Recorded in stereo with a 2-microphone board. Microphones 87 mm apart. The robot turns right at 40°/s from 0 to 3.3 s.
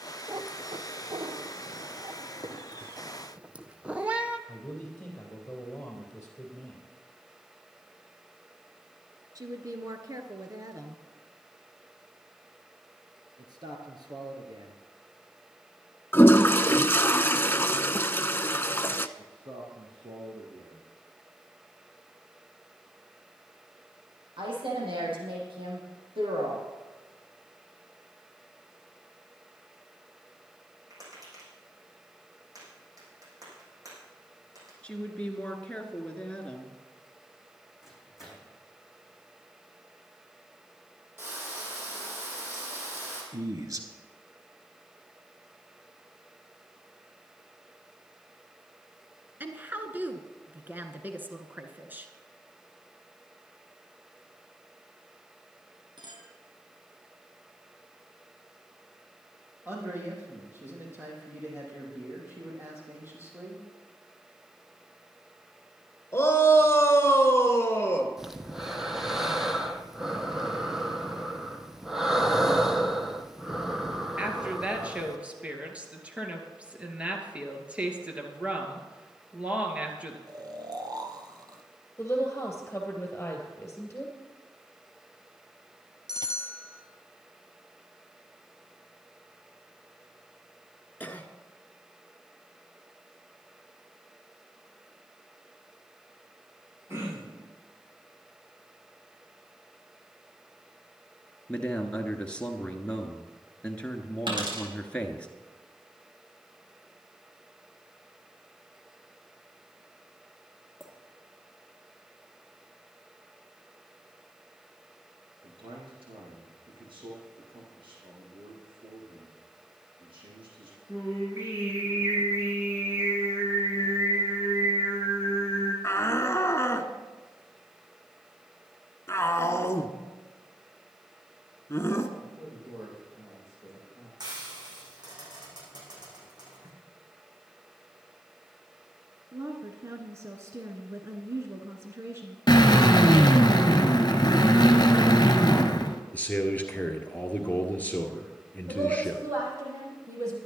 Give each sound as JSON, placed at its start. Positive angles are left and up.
{"t": 0.3, "sound": "a cat meowing", "side_deg": -45, "distance_m": 0.9}
{"t": 4.5, "sound": "a man speaking", "side_deg": 15, "distance_m": 3.5}
{"t": 9.3, "sound": "a woman speaking", "side_deg": -40, "distance_m": 1.6}
{"t": 13.4, "sound": "a man speaking", "side_deg": -55, "distance_m": 2.5}
{"t": 16.1, "sound": "a toilet flushing", "side_deg": 25, "distance_m": 0.5}
{"t": 19.2, "sound": "a man speaking", "side_deg": -70, "distance_m": 3.5}
{"t": 24.4, "sound": "a woman speaking", "side_deg": -75, "distance_m": 6.0}
{"t": 30.9, "sound": "tapping", "side_deg": -45, "distance_m": 8.0}
{"t": 34.8, "sound": "a woman speaking", "side_deg": 15, "distance_m": 1.9}
{"t": 37.8, "sound": "a microwave", "side_deg": -5, "distance_m": 5.0}
{"t": 41.2, "sound": "frying", "side_deg": -25, "distance_m": 5.0}
{"t": 43.3, "sound": "a man speaking", "side_deg": -40, "distance_m": 2.0}
{"t": 49.4, "sound": "a woman speaking", "side_deg": -20, "distance_m": 1.6}
{"t": 56.0, "sound": "a clink", "side_deg": -55, "distance_m": 3.5}
{"t": 59.6, "sound": "a man speaking", "side_deg": -25, "distance_m": 5.5}
{"t": 66.1, "sound": "a shout", "side_deg": 30, "distance_m": 1.9}
{"t": 68.2, "sound": "breathing", "side_deg": -5, "distance_m": 1.0}
{"t": 74.2, "sound": "a woman speaking", "side_deg": -15, "distance_m": 2.5}
{"t": 80.3, "sound": "snoring", "side_deg": -50, "distance_m": 1.6}
{"t": 82.0, "sound": "a woman speaking", "side_deg": 15, "distance_m": 2.5}
{"t": 86.1, "sound": "a bell", "side_deg": -55, "distance_m": 1.0}
{"t": 91.0, "sound": "a cough", "side_deg": 20, "distance_m": 1.6}
{"t": 96.9, "sound": "throat clearing", "side_deg": -30, "distance_m": 7.5}
{"t": 101.5, "sound": "a man speaking", "side_deg": 15, "distance_m": 1.5}
{"t": 104.3, "sound": "a dropped coin", "side_deg": -60, "distance_m": 5.5}
{"t": 110.8, "sound": "a clink", "side_deg": -5, "distance_m": 3.5}
{"t": 115.4, "sound": "a man speaking", "side_deg": -75, "distance_m": 6.5}
{"t": 120.9, "sound": "singing", "side_deg": -25, "distance_m": 5.5}
{"t": 125.8, "sound": "a shout", "side_deg": 30, "distance_m": 1.4}
{"t": 132.2, "sound": "a man speaking", "side_deg": -35, "distance_m": 8.0}
{"t": 134.2, "sound": "frying", "side_deg": -55, "distance_m": 7.5}
{"t": 139.3, "sound": "a woman speaking", "side_deg": -35, "distance_m": 1.3}
{"t": 142.5, "sound": "a drill", "side_deg": 55, "distance_m": 1.4}
{"t": 146.1, "sound": "a man speaking", "side_deg": 20, "distance_m": 2.0}
{"t": 148.7, "sound": "a woman speaking", "side_deg": -35, "distance_m": 6.0}